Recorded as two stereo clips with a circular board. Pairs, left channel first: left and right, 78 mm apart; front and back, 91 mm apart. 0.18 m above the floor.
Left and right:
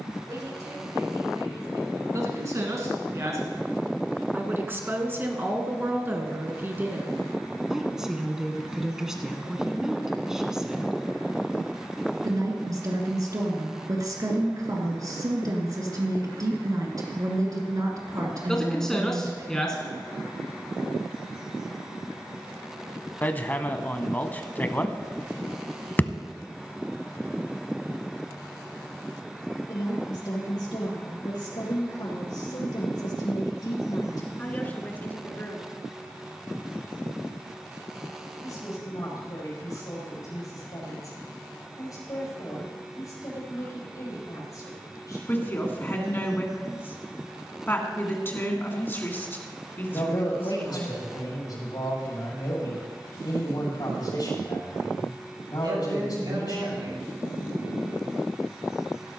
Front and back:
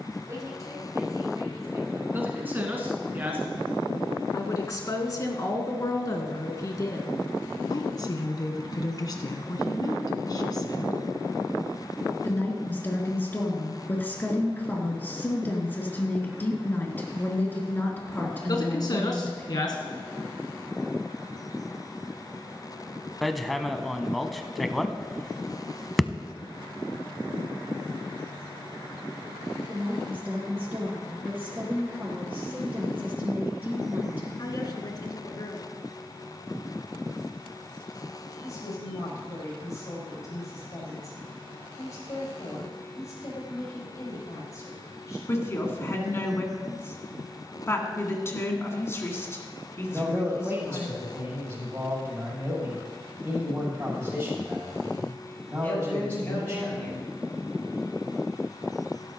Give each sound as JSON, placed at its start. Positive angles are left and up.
{"t": 0.3, "sound": "a woman speaking", "azimuth_deg": -125, "distance_m": 6.0}
{"t": 2.1, "sound": "a man speaking", "azimuth_deg": -120, "distance_m": 1.7}
{"t": 4.3, "sound": "a woman speaking", "azimuth_deg": -35, "distance_m": 1.8}
{"t": 7.7, "sound": "a woman speaking", "azimuth_deg": -10, "distance_m": 1.4}
{"t": 12.2, "sound": "a woman speaking", "azimuth_deg": -65, "distance_m": 2.5}
{"t": 18.5, "sound": "a man speaking", "azimuth_deg": 10, "distance_m": 1.5}
{"t": 23.2, "sound": "hammering", "azimuth_deg": 90, "distance_m": 0.6}
{"t": 29.7, "sound": "a woman speaking", "azimuth_deg": 110, "distance_m": 4.5}
{"t": 34.4, "sound": "a woman speaking", "azimuth_deg": 30, "distance_m": 1.9}
{"t": 38.4, "sound": "a woman speaking", "azimuth_deg": 50, "distance_m": 6.0}
{"t": 45.3, "sound": "a woman speaking", "azimuth_deg": 45, "distance_m": 2.0}
{"t": 49.9, "sound": "a man speaking", "azimuth_deg": 110, "distance_m": 6.0}
{"t": 55.6, "sound": "a man speaking", "azimuth_deg": -65, "distance_m": 6.0}